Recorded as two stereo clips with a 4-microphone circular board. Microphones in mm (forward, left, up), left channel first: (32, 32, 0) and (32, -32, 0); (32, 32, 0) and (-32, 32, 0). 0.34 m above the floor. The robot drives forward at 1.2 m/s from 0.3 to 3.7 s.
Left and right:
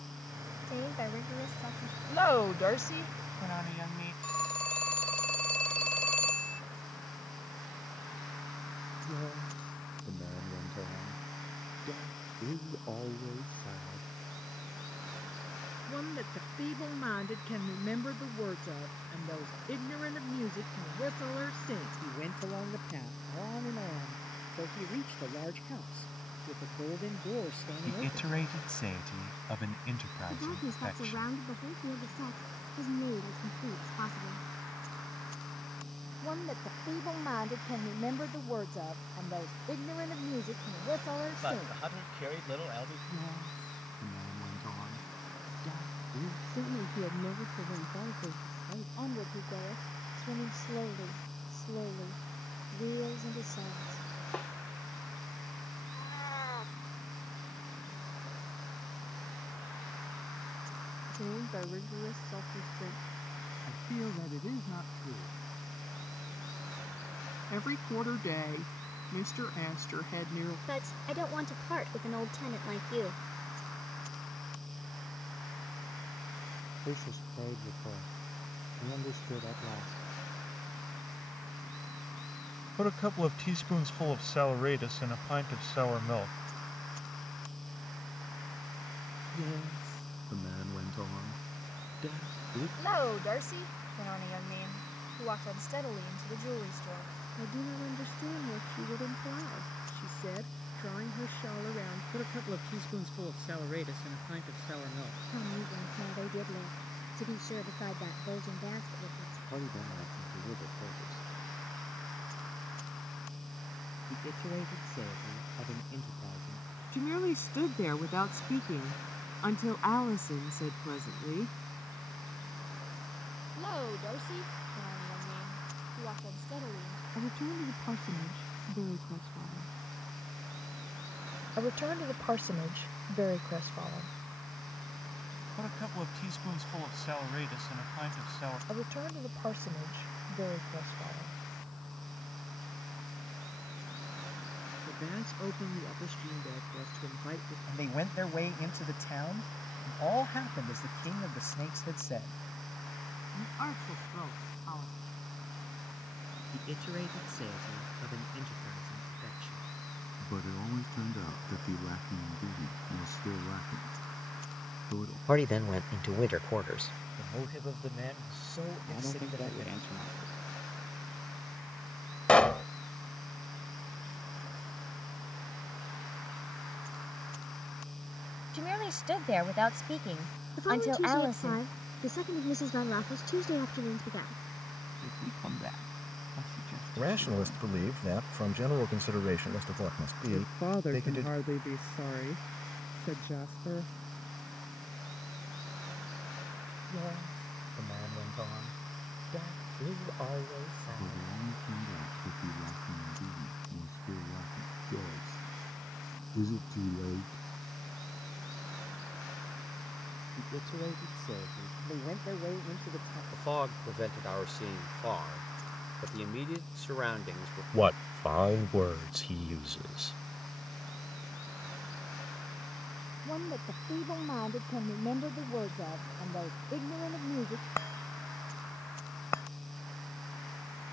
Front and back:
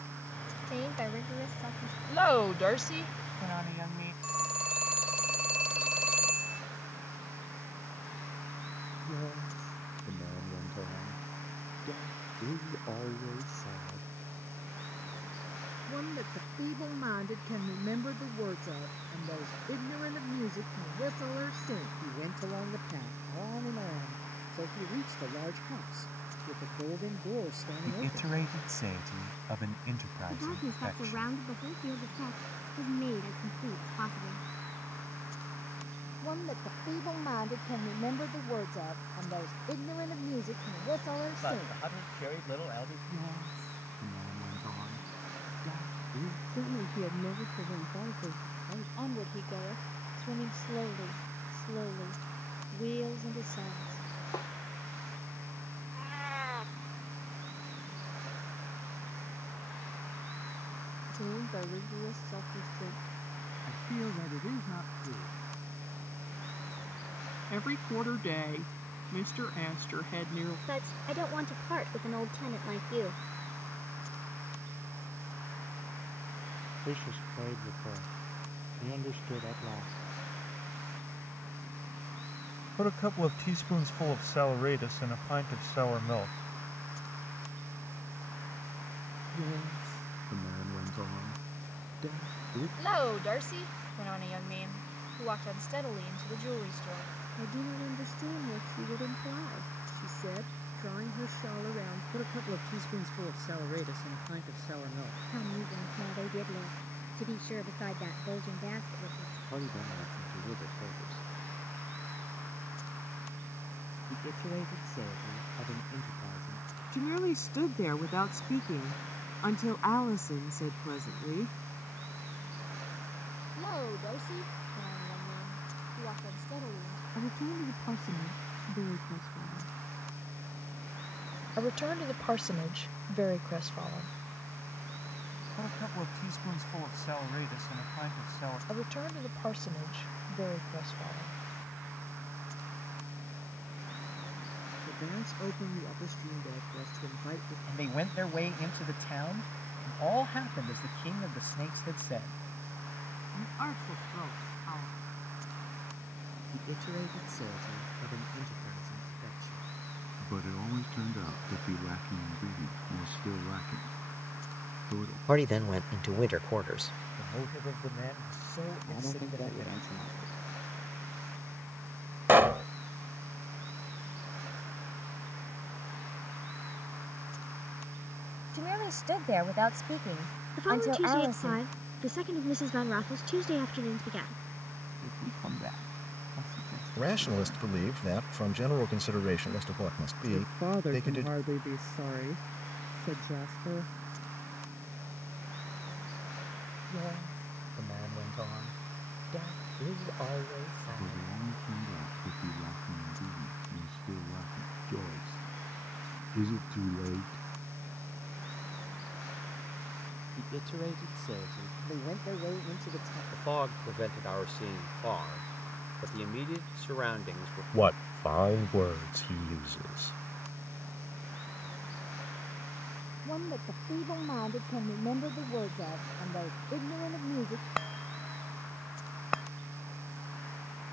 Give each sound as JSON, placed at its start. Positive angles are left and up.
{"t": 0.6, "sound": "a woman speaking", "azimuth_deg": 95}
{"t": 2.1, "sound": "a woman speaking", "azimuth_deg": 50}
{"t": 4.2, "sound": "a phone ringing", "azimuth_deg": 135}
{"t": 9.0, "sound": "a man speaking", "azimuth_deg": 25}
{"t": 15.9, "sound": "a woman speaking", "azimuth_deg": 165}
{"t": 22.0, "sound": "a man speaking", "azimuth_deg": 160}
{"t": 27.9, "sound": "a man speaking", "azimuth_deg": 165}
{"t": 30.3, "sound": "a woman speaking", "azimuth_deg": 65}
{"t": 36.2, "sound": "a woman speaking", "azimuth_deg": 10}
{"t": 41.4, "sound": "a man speaking", "azimuth_deg": -20}
{"t": 43.1, "sound": "a man speaking", "azimuth_deg": 155}
{"t": 46.5, "sound": "a woman speaking", "azimuth_deg": 60}
{"t": 49.0, "sound": "a woman speaking", "azimuth_deg": 75}
{"t": 54.3, "sound": "a snare drum", "azimuth_deg": 15}
{"t": 56.0, "sound": "a cat meowing", "azimuth_deg": 105}
{"t": 61.1, "sound": "a woman speaking", "azimuth_deg": 15}
{"t": 63.7, "sound": "a man speaking", "azimuth_deg": 55}
{"t": 67.5, "sound": "a woman speaking", "azimuth_deg": 55}
{"t": 70.7, "sound": "a woman speaking", "azimuth_deg": -175}
{"t": 76.8, "sound": "a man speaking", "azimuth_deg": 115}
{"t": 82.8, "sound": "a man speaking", "azimuth_deg": 15}
{"t": 89.3, "sound": "a man speaking", "azimuth_deg": -175}
{"t": 92.8, "sound": "a woman speaking", "azimuth_deg": 70}
{"t": 97.4, "sound": "a woman speaking", "azimuth_deg": 150}
{"t": 102.1, "sound": "a man speaking", "azimuth_deg": -165}
{"t": 105.3, "sound": "a woman speaking", "azimuth_deg": 70}
{"t": 109.5, "sound": "a man speaking", "azimuth_deg": 75}
{"t": 114.1, "sound": "a man speaking", "azimuth_deg": 40}
{"t": 116.9, "sound": "a woman speaking", "azimuth_deg": 40}
{"t": 123.6, "sound": "a woman speaking", "azimuth_deg": 15}
{"t": 127.2, "sound": "a woman speaking", "azimuth_deg": 15}
{"t": 131.6, "sound": "a woman speaking", "azimuth_deg": -110}
{"t": 135.6, "sound": "a man speaking", "azimuth_deg": 5}
{"t": 138.7, "sound": "a woman speaking", "azimuth_deg": -75}
{"t": 144.9, "sound": "a woman speaking", "azimuth_deg": 15}
{"t": 147.7, "sound": "a man speaking", "azimuth_deg": 55}
{"t": 153.3, "sound": "a man speaking", "azimuth_deg": 50}
{"t": 156.5, "sound": "a man speaking", "azimuth_deg": -165}
{"t": 160.2, "sound": "a man speaking", "azimuth_deg": 115}
{"t": 165.3, "sound": "a man speaking", "azimuth_deg": 115}
{"t": 167.2, "sound": "a man speaking", "azimuth_deg": 5}
{"t": 168.9, "sound": "a man speaking", "azimuth_deg": 20}
{"t": 172.3, "sound": "a pop", "azimuth_deg": 155}
{"t": 178.5, "sound": "a woman speaking", "azimuth_deg": -165}
{"t": 180.6, "sound": "a woman speaking", "azimuth_deg": 105}
{"t": 185.0, "sound": "a woman speaking", "azimuth_deg": -160}
{"t": 187.0, "sound": "a man speaking", "azimuth_deg": -90}
{"t": 190.3, "sound": "a woman speaking", "azimuth_deg": 145}
{"t": 196.9, "sound": "a man speaking", "azimuth_deg": -135}
{"t": 200.9, "sound": "a man speaking", "azimuth_deg": 80}
{"t": 204.9, "sound": "a man speaking", "azimuth_deg": 110}
{"t": 210.4, "sound": "a man speaking", "azimuth_deg": 85}
{"t": 211.8, "sound": "a man speaking", "azimuth_deg": 25}
{"t": 213.3, "sound": "a man speaking", "azimuth_deg": 5}
{"t": 217.7, "sound": "a man speaking", "azimuth_deg": -10}
{"t": 223.2, "sound": "a woman speaking", "azimuth_deg": 30}
{"t": 227.8, "sound": "a chime", "azimuth_deg": 80}